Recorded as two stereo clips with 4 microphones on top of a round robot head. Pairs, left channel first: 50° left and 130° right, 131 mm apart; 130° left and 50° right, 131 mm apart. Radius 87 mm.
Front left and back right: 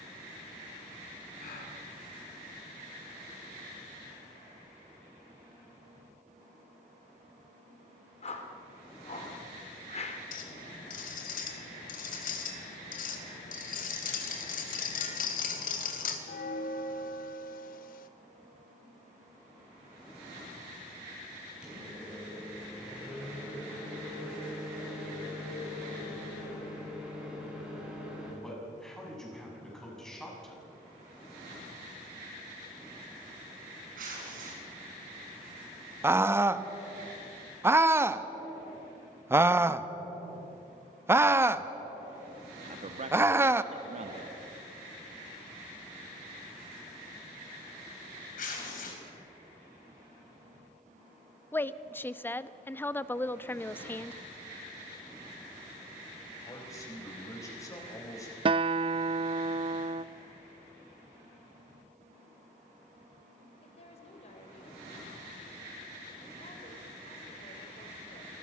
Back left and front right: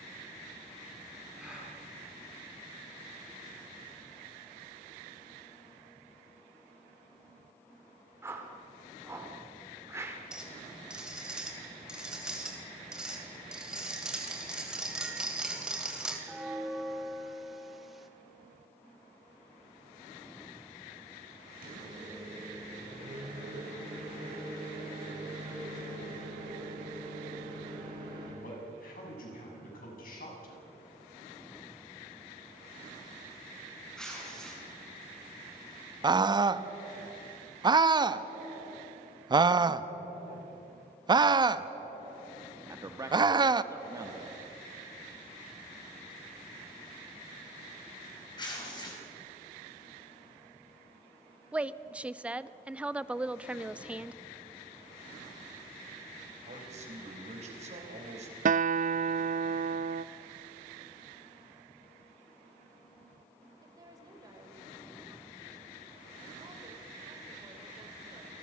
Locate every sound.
1.4 s a gasp: 30° left, 4.5 m
8.2 s a whoosh: 20° left, 3 m
10.3 s a clink: 35° left, 2.5 m
16.3 s a bell: 40° left, 1.2 m
21.6 s a microwave: 45° right, 6 m
28.4 s a man speaking: 140° left, 7 m
34.0 s tearing paper: 145° right, 6 m
36.0 s a scream: 70° right, 0.8 m
42.6 s a man speaking: 115° right, 1.1 m
48.4 s tearing paper: 70° left, 4.5 m
51.5 s a woman speaking: 10° left, 0.7 m
56.5 s a man speaking: 15° right, 4.5 m
58.5 s a guitar: 80° right, 0.5 m
63.6 s a woman speaking: 10° left, 3 m